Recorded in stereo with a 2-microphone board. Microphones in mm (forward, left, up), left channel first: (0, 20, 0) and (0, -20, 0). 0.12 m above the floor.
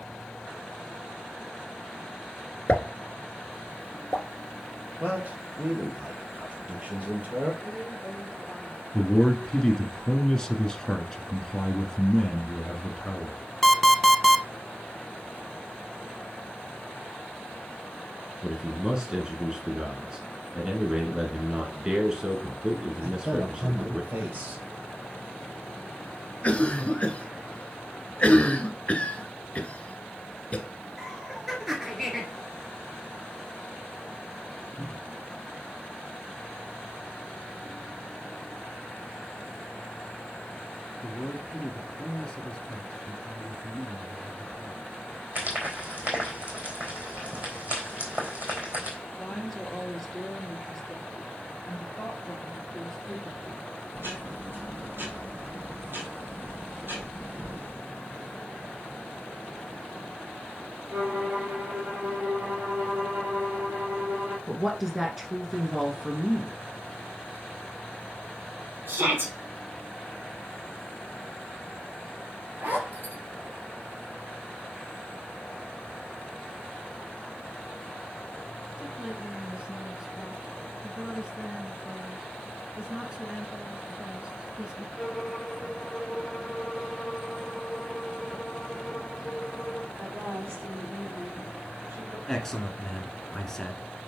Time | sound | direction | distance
2.7 | a pop | 30° left (ahead or behind) | 0.8 m
5.0 | a man speaking | 40° right (ahead or behind) | 2.5 m
7.6 | a woman speaking | centre (ahead or behind) | 2 m
8.9 | a man speaking | 15° left (ahead or behind) | 1.2 m
13.6 | an alarm clock | 5° left (ahead or behind) | 0.5 m
18.4 | a man speaking | 20° right (ahead or behind) | 1.4 m
23.0 | a man speaking | 60° right (ahead or behind) | 3.5 m
26.4 | a cough | 35° left (ahead or behind) | 1.3 m
31.0 | laughter | 5° right (ahead or behind) | 1.8 m
34.8 | a cupboard door | 30° left (ahead or behind) | 1.5 m
41.0 | a man speaking | 20° left (ahead or behind) | 1.1 m
45.4 | frying | 45° right (ahead or behind) | 3.5 m
49.2 | a woman speaking | 5° left (ahead or behind) | 2 m
53.9 | ticking | 60° right (ahead or behind) | 3 m
60.9 | a violin | 60° right (ahead or behind) | 4 m
64.5 | a woman speaking | 5° right (ahead or behind) | 1.4 m
68.9 | a shout | 60° right (ahead or behind) | 4 m
72.6 | a zipper | 55° right (ahead or behind) | 2.5 m
78.8 | a woman speaking | 25° right (ahead or behind) | 1.7 m
85.0 | a violin | 5° left (ahead or behind) | 1.8 m
90.0 | a woman speaking | 65° right (ahead or behind) | 3.5 m
92.3 | a man speaking | 10° left (ahead or behind) | 1.2 m